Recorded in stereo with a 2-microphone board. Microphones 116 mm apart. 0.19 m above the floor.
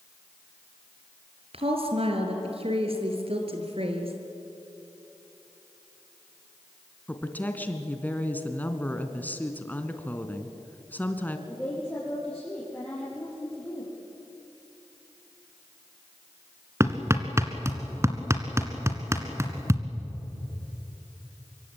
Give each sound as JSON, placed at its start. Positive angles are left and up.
{"t": 1.5, "sound": "a woman speaking", "side_deg": -55, "distance_m": 3.5}
{"t": 7.1, "sound": "a woman speaking", "side_deg": 15, "distance_m": 2.0}
{"t": 11.5, "sound": "a woman speaking", "side_deg": 10, "distance_m": 6.0}
{"t": 16.8, "sound": "hammering", "side_deg": -25, "distance_m": 2.0}